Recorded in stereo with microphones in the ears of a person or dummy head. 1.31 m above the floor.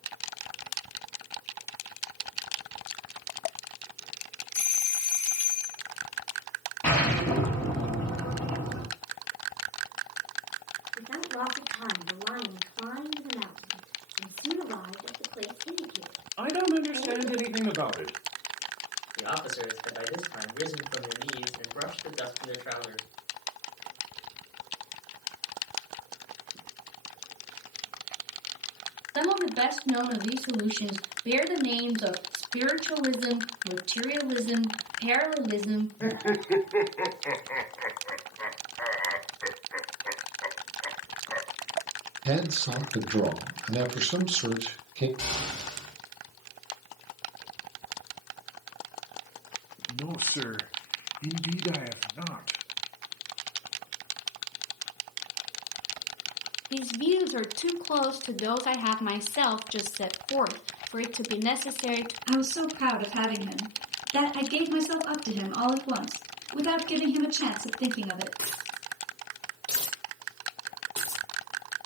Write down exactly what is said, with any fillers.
Without loss of time, the lion climbed the mountain and soon arrived at the place indicated. I don't understand anything about it. The officers had by this time risen from their knees and brushed the dust from their trousers. Some of the best known of these solutions bear the names of spiritualism, materialism, parallelism. Ted sought the draw, and after some search came... No, sir. Indeed I have not. These views are too close to those I have myself just set forth for it to be necessary to... I was so proud of having him that I gave myself up to him all at once, without giving him a chance of thinking of it.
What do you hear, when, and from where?
4.5 s a doorbell: 70° left (ahead or behind), 2 m
6.8 s a whoosh: 10° left (ahead or behind), 1.4 m
11.0 s a woman speaking: 5° right (ahead or behind), 1.7 m
16.4 s a woman speaking: 15° right (ahead or behind), 0.9 m
19.2 s a man speaking: 75° left (ahead or behind), 2.0 m
29.1 s a woman speaking: 35° right (ahead or behind), 1.3 m
36.0 s laughter: 10° left (ahead or behind), 0.7 m
42.2 s a man speaking: 35° right (ahead or behind), 0.9 m
45.2 s an explosion: 35° left (ahead or behind), 2.5 m
49.9 s a man speaking: 10° left (ahead or behind), 0.6 m
56.7 s a woman speaking: 45° left (ahead or behind), 0.6 m
62.3 s a woman speaking: 40° right (ahead or behind), 1.3 m
68.4 s a dropped coin: 15° left (ahead or behind), 2.5 m